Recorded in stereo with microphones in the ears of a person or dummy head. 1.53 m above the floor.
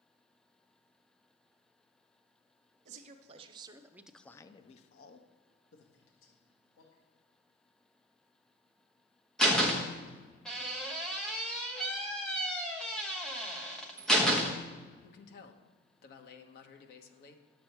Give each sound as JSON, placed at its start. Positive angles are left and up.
{"t": 2.9, "sound": "a man speaking", "side_deg": -50, "distance_m": 1.3}
{"t": 9.4, "sound": "a door slam", "side_deg": 5, "distance_m": 1.3}
{"t": 15.0, "sound": "a man speaking", "side_deg": 65, "distance_m": 1.2}